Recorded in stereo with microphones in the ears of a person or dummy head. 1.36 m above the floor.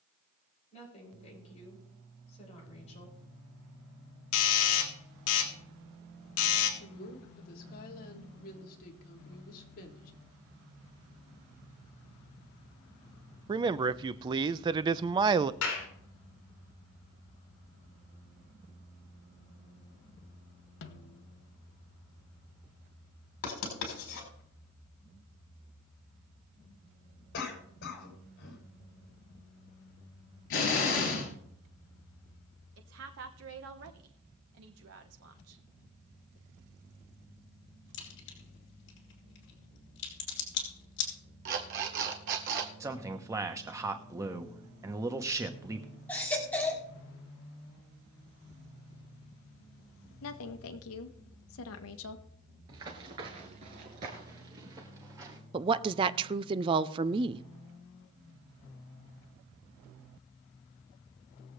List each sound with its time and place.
0.7 s a woman speaking: 35° left (ahead or behind), 7 m
4.3 s a doorbell: 75° left (ahead or behind), 2 m
6.8 s a woman speaking: 50° left (ahead or behind), 3 m
13.5 s a man speaking: 30° right (ahead or behind), 0.6 m
15.6 s a clap: 75° left (ahead or behind), 4.5 m
20.8 s a snare drum: 65° left (ahead or behind), 1.0 m
23.4 s writing: 75° left (ahead or behind), 4 m
27.3 s a cough: 60° left (ahead or behind), 7 m
30.5 s an explosion: 70° left (ahead or behind), 5.5 m
32.8 s a woman speaking: 80° right, 1.0 m
37.9 s a crack: 60° left (ahead or behind), 4.5 m
41.5 s an alarm clock: 50° right (ahead or behind), 1.4 m
42.8 s a man speaking: 20° right (ahead or behind), 1.1 m
46.1 s a baby crying: 5° left (ahead or behind), 2 m
50.2 s a woman speaking: 80° left, 1.4 m
52.7 s running footsteps: 25° right (ahead or behind), 1.5 m; by 55.4 s 20° right (ahead or behind), 1.8 m
55.5 s a woman speaking: 30° right (ahead or behind), 0.5 m